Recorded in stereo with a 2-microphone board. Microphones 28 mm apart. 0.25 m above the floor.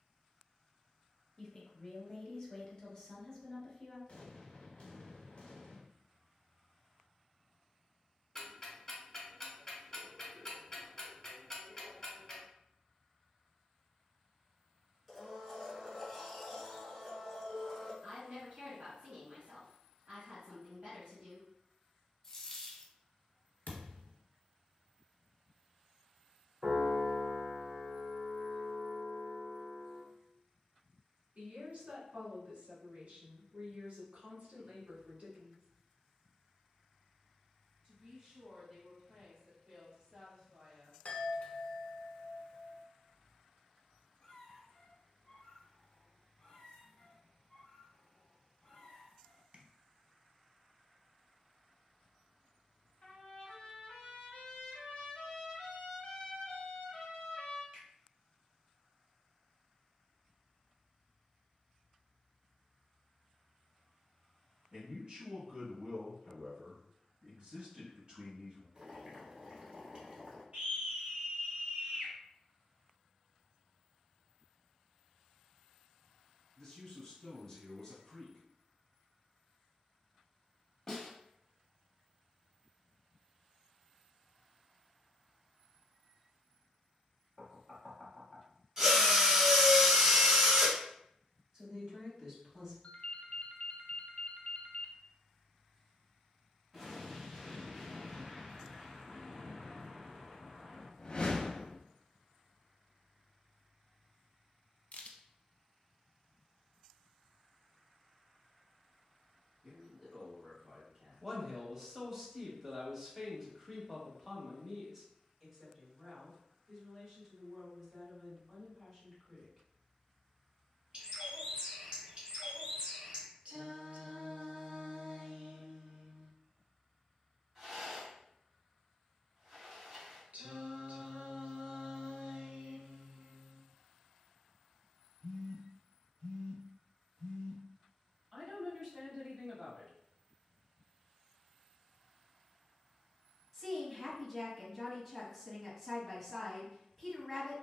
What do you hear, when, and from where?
1.4 s a woman speaking: 30° left (ahead or behind), 1.1 m
4.1 s an explosion: 40° left (ahead or behind), 0.9 m
8.3 s ticking: 20° left (ahead or behind), 1.1 m
15.1 s a blender: centre (ahead or behind), 1.0 m
18.0 s a woman speaking: 55° right (ahead or behind), 1.7 m
22.2 s a dropped coin: 20° left (ahead or behind), 0.9 m
23.7 s a thud: 70° left (ahead or behind), 1.1 m
26.6 s a piano: 60° right (ahead or behind), 1.9 m
31.4 s a woman speaking: 50° right (ahead or behind), 2.0 m
37.8 s a woman speaking: 30° right (ahead or behind), 1.6 m
41.0 s a chime: 50° left (ahead or behind), 1.0 m
44.2 s a squeak: 30° left (ahead or behind), 0.9 m
49.5 s tapping: 45° right (ahead or behind), 0.5 m
53.0 s a trumpet: 45° left (ahead or behind), 1.1 m
57.7 s a finger snap: 35° right (ahead or behind), 1.6 m
64.7 s a man speaking: 45° right (ahead or behind), 1.8 m
68.8 s boiling: 40° right (ahead or behind), 1.5 m
70.5 s a scream: 45° right (ahead or behind), 1.7 m
76.6 s a man speaking: 20° left (ahead or behind), 1.6 m
80.9 s a snare drum: 10° left (ahead or behind), 1.3 m
87.4 s knocking: 20° left (ahead or behind), 1.2 m
88.8 s a drill: 20° right (ahead or behind), 1.0 m
91.5 s a woman speaking: 20° right (ahead or behind), 1.8 m
92.8 s a ringtone: 45° left (ahead or behind), 0.5 m
96.7 s an explosion: 10° right (ahead or behind), 1.1 m
101.0 s a whoosh: 35° left (ahead or behind), 0.5 m
104.9 s a crack: 55° left (ahead or behind), 0.5 m
109.6 s a man speaking: 25° right (ahead or behind), 2.0 m
111.2 s a man speaking: 10° right (ahead or behind), 1.0 m
115.4 s a woman speaking: 10° right (ahead or behind), 1.5 m
120.9 s a bird: 35° right (ahead or behind), 1.9 m
123.5 s singing: 50° right (ahead or behind), 0.7 m
127.5 s a rattle: 10° right (ahead or behind), 1.5 m
130.3 s singing: 60° right (ahead or behind), 0.7 m
135.2 s a phone buzzing: 20° left (ahead or behind), 0.7 m
138.3 s a woman speaking: 10° right (ahead or behind), 1.5 m
143.5 s a woman speaking: centre (ahead or behind), 1.5 m